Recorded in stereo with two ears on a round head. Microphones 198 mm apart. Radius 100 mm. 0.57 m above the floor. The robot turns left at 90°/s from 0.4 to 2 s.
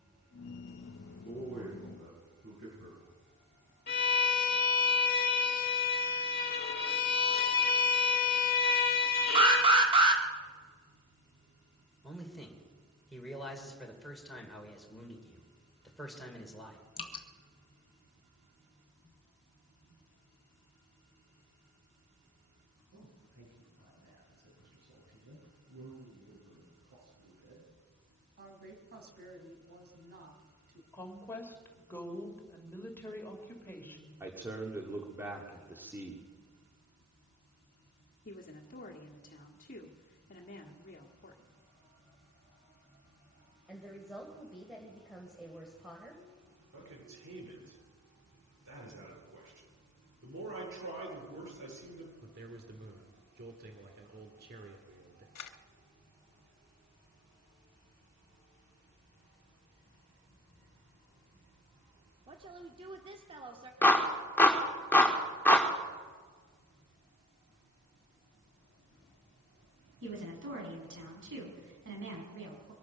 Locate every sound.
1.2 s a man speaking: 5° left, 6.5 m; by 3.0 s 65° right, 6.5 m
3.9 s a violin: 45° left (ahead or behind), 1.1 m
9.3 s an alarm: 20° right (ahead or behind), 1.7 m
12.0 s a man speaking: centre (ahead or behind), 2.5 m
17.0 s dripping: 25° left (ahead or behind), 1.3 m
22.9 s a man speaking: 75° right (ahead or behind), 9 m
28.4 s a woman speaking: 50° right (ahead or behind), 3.5 m
30.9 s a woman speaking: 10° left (ahead or behind), 2.5 m
34.2 s a man speaking: 10° right (ahead or behind), 1.5 m
38.2 s a woman speaking: 40° left (ahead or behind), 1.6 m
43.7 s a woman speaking: centre (ahead or behind), 2 m
46.7 s a man speaking: 60° right (ahead or behind), 8.5 m
52.2 s a man speaking: 45° right (ahead or behind), 1.6 m
55.4 s a camera shutter: 75° left (ahead or behind), 1.1 m
62.3 s a woman speaking: 25° right (ahead or behind), 1.1 m
63.8 s a clap: 10° left (ahead or behind), 1.5 m
70.0 s a woman speaking: 55° right (ahead or behind), 5 m